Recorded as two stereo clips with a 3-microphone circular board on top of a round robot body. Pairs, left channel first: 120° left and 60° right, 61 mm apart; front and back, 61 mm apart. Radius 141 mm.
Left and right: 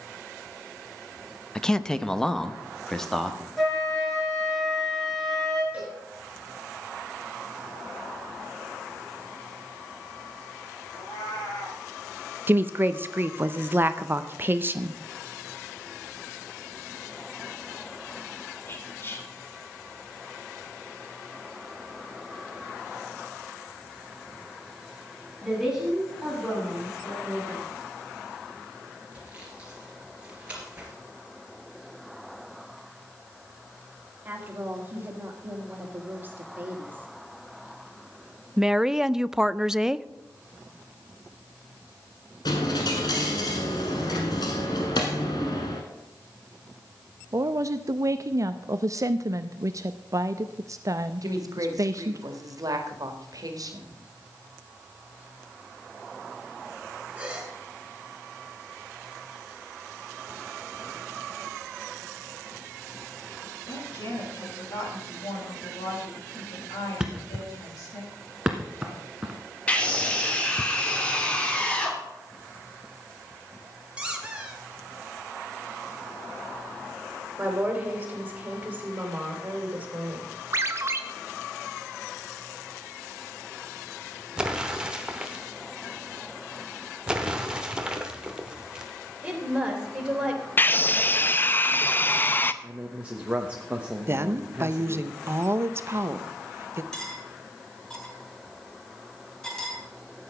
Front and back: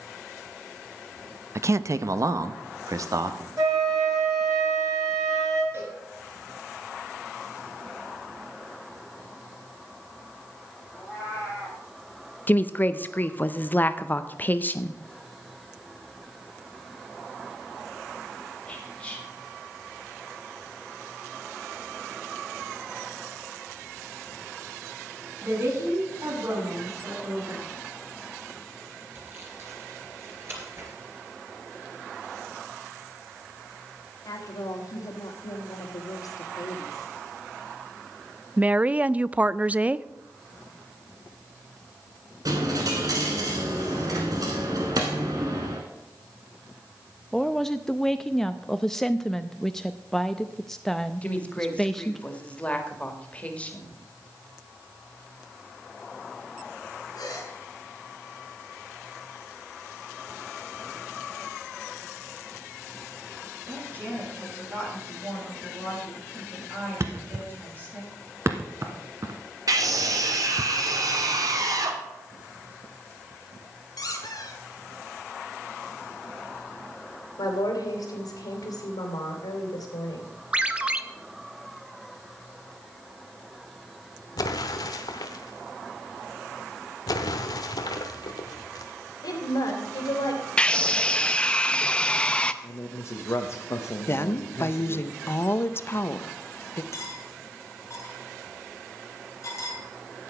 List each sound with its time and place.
1.6 s a man speaking: 165° right, 0.7 m; by 3.4 s 155° right, 1.6 m
3.6 s a flute: 155° right, 3.5 m
5.7 s a cowbell: 130° right, 7 m
10.9 s a cat meowing: 105° left, 3.5 m
12.5 s a woman speaking: 35° right, 0.8 m
18.7 s whispering: 70° left, 2.5 m
25.4 s a woman speaking: 145° right, 6.5 m
29.1 s sawing: 130° right, 3 m
34.2 s a woman speaking: straight ahead, 2.5 m
38.6 s a woman speaking: 135° right, 0.5 m
42.5 s a dropped coin: 145° left, 0.8 m
47.3 s a woman speaking: 85° right, 0.7 m
51.2 s a woman speaking: 70° right, 2 m
57.1 s a gasp: 15° left, 4 m
63.7 s a woman speaking: 120° left, 6 m
67.0 s a thud: 140° right, 1.2 m
69.7 s a scream: 170° right, 3 m
74.0 s a squeak: 15° left, 2 m
77.4 s a woman speaking: 5° left, 3 m
80.5 s a ringtone: 110° right, 0.9 m
84.4 s an explosion: 15° left, 0.8 m
89.2 s a woman speaking: 15° left, 3 m
90.6 s a scream: 70° left, 0.9 m
92.6 s a man speaking: 5° left, 1.3 m
94.1 s a woman speaking: 30° right, 0.9 m
96.9 s cutlery clinking: 40° left, 3.5 m